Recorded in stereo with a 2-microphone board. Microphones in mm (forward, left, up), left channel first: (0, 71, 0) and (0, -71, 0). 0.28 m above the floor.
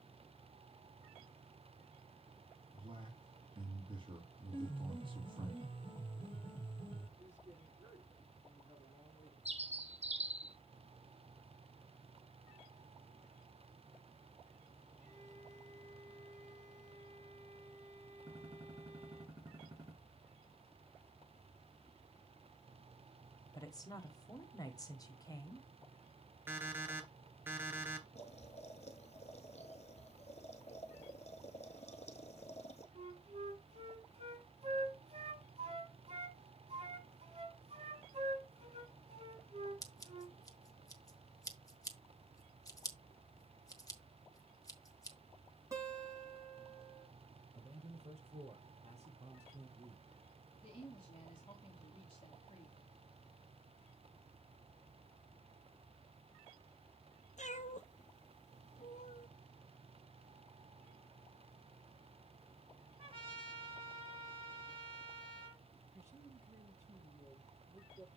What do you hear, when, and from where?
2.7 s a man speaking: 40° right (ahead or behind), 3 m
4.5 s a piano: 40° right (ahead or behind), 5 m
7.2 s a man speaking: 10° right (ahead or behind), 6.5 m
9.4 s a bird: 55° right (ahead or behind), 1.3 m
15.0 s a violin: 60° right (ahead or behind), 3 m
18.3 s a gunshot: 30° right (ahead or behind), 3 m
23.5 s a woman speaking: 25° left (ahead or behind), 1.6 m
26.5 s an alarm clock: 15° right (ahead or behind), 2.0 m
28.1 s boiling: 55° left (ahead or behind), 1.7 m
33.0 s a flute: 45° right (ahead or behind), 3.5 m
39.8 s scissors: 25° left (ahead or behind), 1.7 m
45.7 s a guitar: 20° right (ahead or behind), 5.5 m
47.5 s a man speaking: 50° right (ahead or behind), 3 m
50.6 s a woman speaking: 40° left (ahead or behind), 2.5 m
57.4 s a cat meowing: 65° left (ahead or behind), 1.3 m
63.0 s a trumpet: 40° right (ahead or behind), 4.5 m
65.9 s a man speaking: 20° right (ahead or behind), 5.5 m